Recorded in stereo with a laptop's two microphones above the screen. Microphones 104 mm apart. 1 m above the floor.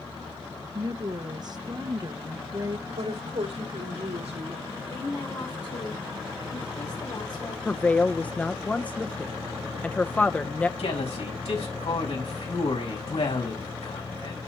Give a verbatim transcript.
Nuclear is stronger, right? But of course, nuclear energy is weak. We might have to increase the last one. Her veil was not once lifted, and her father never. Jealousy, discord, and fury dwell in the convent.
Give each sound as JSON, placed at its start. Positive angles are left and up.
{"t": 0.8, "sound": "a woman speaking", "side_deg": -40, "distance_m": 0.8}
{"t": 2.9, "sound": "a woman speaking", "side_deg": -80, "distance_m": 2.5}
{"t": 4.9, "sound": "a woman speaking", "side_deg": 60, "distance_m": 3.5}
{"t": 7.7, "sound": "a woman speaking", "side_deg": 15, "distance_m": 0.7}
{"t": 10.8, "sound": "a man speaking", "side_deg": 80, "distance_m": 5.0}